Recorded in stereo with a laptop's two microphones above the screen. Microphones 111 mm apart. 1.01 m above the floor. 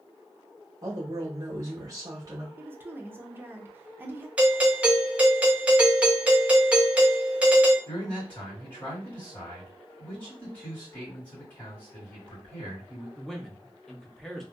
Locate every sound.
0.8 s a woman speaking: 30° right (ahead or behind), 1.0 m
2.6 s a woman speaking: 20° right (ahead or behind), 0.5 m
4.4 s a doorbell: 10° right (ahead or behind), 0.7 m
7.9 s a man speaking: 15° left (ahead or behind), 1.7 m
13.2 s a man speaking: 5° left (ahead or behind), 0.7 m